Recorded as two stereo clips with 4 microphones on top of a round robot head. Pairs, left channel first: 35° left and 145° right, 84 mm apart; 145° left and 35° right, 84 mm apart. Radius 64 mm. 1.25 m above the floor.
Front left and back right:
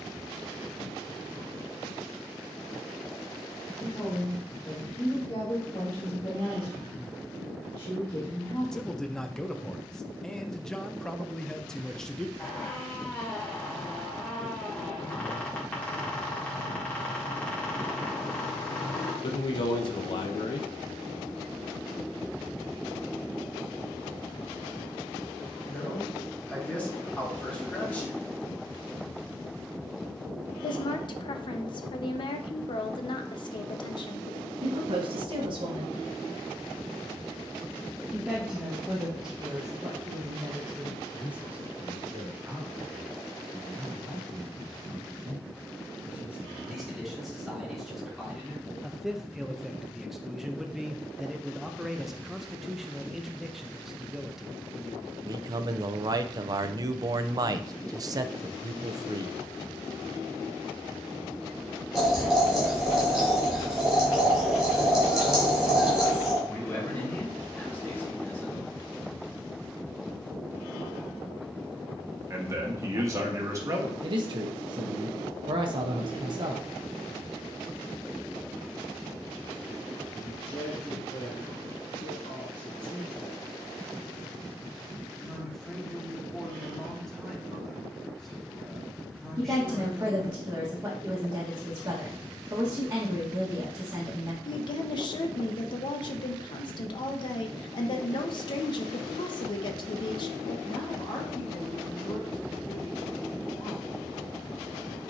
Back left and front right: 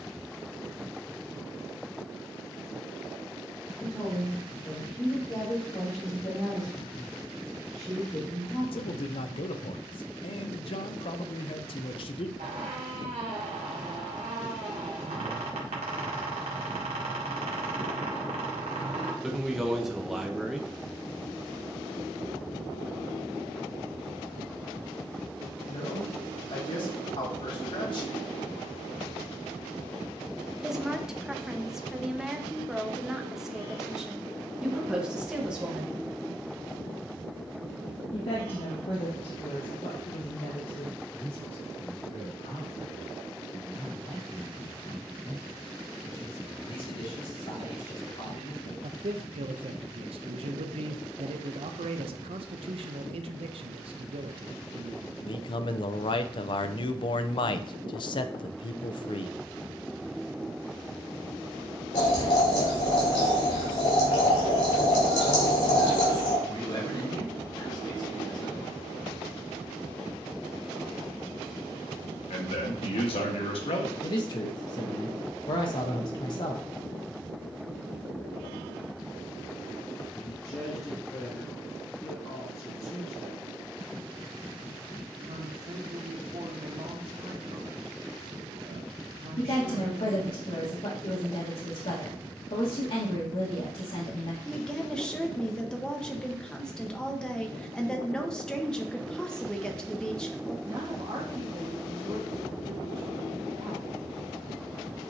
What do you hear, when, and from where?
3.8 s a woman speaking: 90° left, 3 m
8.7 s a man speaking: 120° left, 0.6 m
12.4 s a squeak: 35° right, 1.5 m
19.2 s a man speaking: 50° left, 0.9 m
25.7 s a man speaking: 110° left, 2.0 m
30.6 s a woman speaking: 45° left, 1.0 m
34.6 s a woman speaking: 115° right, 1.1 m
38.1 s a woman speaking: 135° left, 1.5 m
41.0 s a man speaking: 140° left, 3.5 m
46.7 s a man speaking: 130° left, 3 m
48.8 s a man speaking: 55° right, 0.6 m
55.2 s a man speaking: 170° left, 0.5 m
61.9 s boiling: 130° left, 4 m
66.4 s a man speaking: 105° left, 1.9 m
72.3 s a man speaking: 160° left, 1.4 m
74.0 s a man speaking: straight behind, 0.9 m
80.1 s a man speaking: 85° left, 2.5 m
85.2 s a man speaking: 50° right, 2 m
89.4 s a woman speaking: 155° left, 1.5 m
94.5 s a woman speaking: 60° left, 1.1 m
100.6 s a woman speaking: straight ahead, 2.5 m